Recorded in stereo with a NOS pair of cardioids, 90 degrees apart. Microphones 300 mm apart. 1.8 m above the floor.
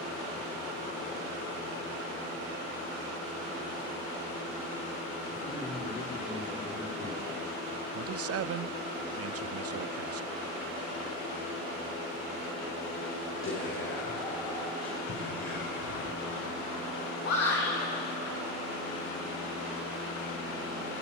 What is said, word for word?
Twenty-seven, answered Miss Oldcastle.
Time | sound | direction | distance
5.3 | a man speaking | 30° left | 6.5 m
7.9 | a man speaking | 55° right | 0.6 m
13.4 | whispering | 40° left | 6 m
17.2 | a shout | 40° left | 7 m